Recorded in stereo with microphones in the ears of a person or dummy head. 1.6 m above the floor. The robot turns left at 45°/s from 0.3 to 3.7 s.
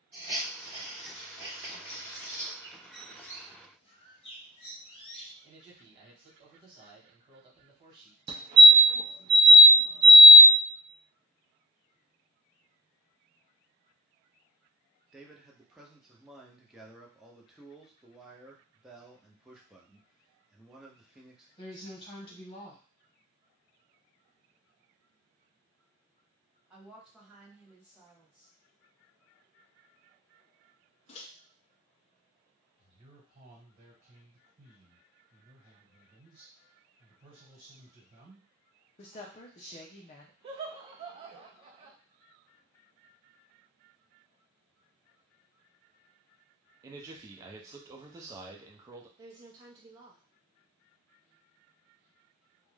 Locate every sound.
0.1 s a hiss: 20° right (ahead or behind), 1.3 m; by 2.5 s 10° right (ahead or behind), 1.3 m
2.6 s a bird: 165° right, 0.6 m; by 5.4 s 150° left, 0.6 m
5.4 s a man speaking: 35° right (ahead or behind), 1.4 m
8.3 s a fire alarm: 30° right (ahead or behind), 0.7 m
15.1 s a man speaking: 5° right (ahead or behind), 0.7 m
21.6 s a woman speaking: 30° left (ahead or behind), 1.3 m
26.7 s a woman speaking: 5° right (ahead or behind), 1.1 m
31.1 s a microwave: 35° left (ahead or behind), 0.6 m
32.8 s a man speaking: 40° right (ahead or behind), 1.4 m
39.0 s a woman speaking: 35° left (ahead or behind), 0.6 m
40.4 s laughter: 30° right (ahead or behind), 0.6 m
46.8 s a man speaking: 20° right (ahead or behind), 0.7 m
49.2 s a woman speaking: 25° right (ahead or behind), 0.7 m